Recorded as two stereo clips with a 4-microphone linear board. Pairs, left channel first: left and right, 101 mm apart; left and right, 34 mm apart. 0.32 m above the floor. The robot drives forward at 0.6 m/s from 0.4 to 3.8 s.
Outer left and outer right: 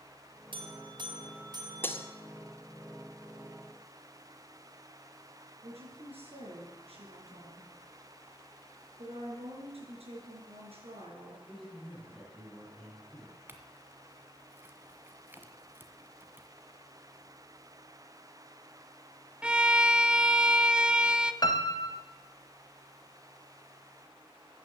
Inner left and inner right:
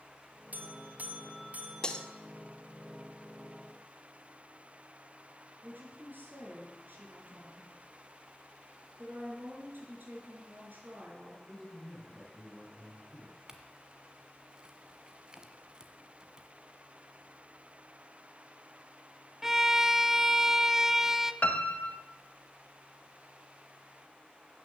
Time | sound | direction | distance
0.5 | a buzzer | 55° right (ahead or behind) | 1.6 m
1.8 | breaking glass | 20° left (ahead or behind) | 1.3 m
5.6 | a woman speaking | 75° right (ahead or behind) | 5 m
11.5 | a man speaking | 5° right (ahead or behind) | 8 m
13.5 | a clink | 20° right (ahead or behind) | 1.4 m
19.4 | a violin | 10° right (ahead or behind) | 0.6 m
21.4 | a piano | 40° left (ahead or behind) | 1.2 m